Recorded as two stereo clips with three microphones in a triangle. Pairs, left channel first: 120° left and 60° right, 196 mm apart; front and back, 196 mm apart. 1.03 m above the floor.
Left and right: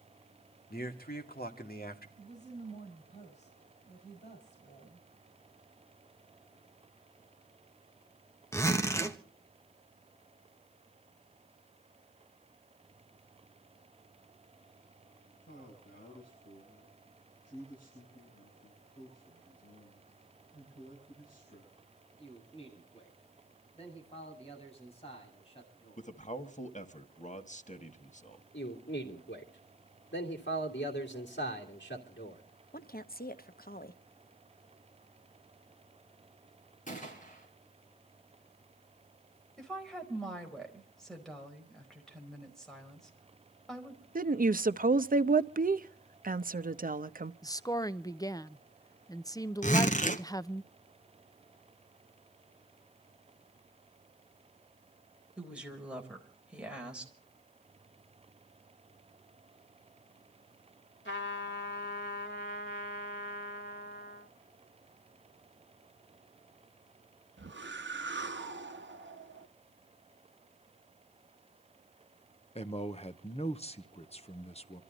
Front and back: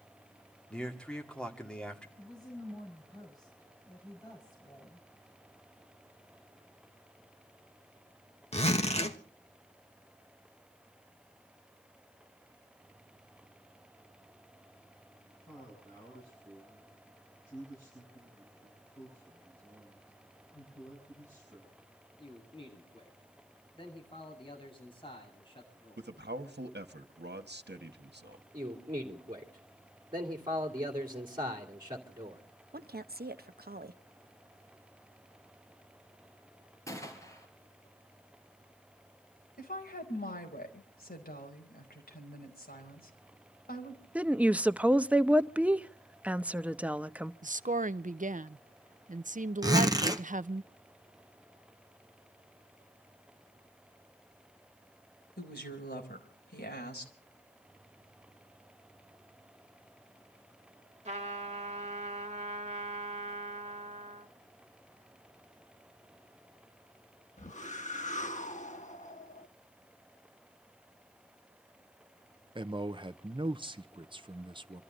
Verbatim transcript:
Near three o'clock in the afternoon. It was in the morning post, but he does, right? Oh, thou is full, through the sleeping with the close of his arm, and collected his strength. You needn't wait. Then he followed the others inside and shut the door. With a powerful effort, Rod steadied himself. You needn't wait. Then he followed the others inside and shut the door. One can't see it for Collie. If I had my way, said Dolly after ten minutes' silence, I would... Didn't you suppose they would be? Answered Adela. Com- the scoring began and seemed likely to have... Who was your lover? He asked. M O had no secrets from this woman.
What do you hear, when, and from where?
0.7 s a man speaking: 85° left, 2.5 m
2.2 s a woman speaking: 70° left, 5.5 m
8.5 s a zipper: 45° left, 1.5 m
15.4 s a man speaking: 75° left, 10 m
22.2 s a man speaking: 60° left, 9 m
26.0 s a man speaking: 165° left, 1.6 m
28.5 s a man speaking: 115° left, 3 m
32.7 s a woman speaking: 150° left, 0.9 m
36.9 s a gunshot: 75° left, 4 m
39.6 s a woman speaking: 35° left, 4.5 m
44.1 s a woman speaking: 95° right, 0.7 m
47.4 s a woman speaking: straight behind, 0.6 m
49.6 s a zipper: 120° left, 0.9 m
55.4 s a woman speaking: 25° left, 4 m
61.0 s a trumpet: 130° left, 1.6 m
67.4 s a whoosh: 50° right, 0.9 m
72.5 s a man speaking: 140° left, 0.8 m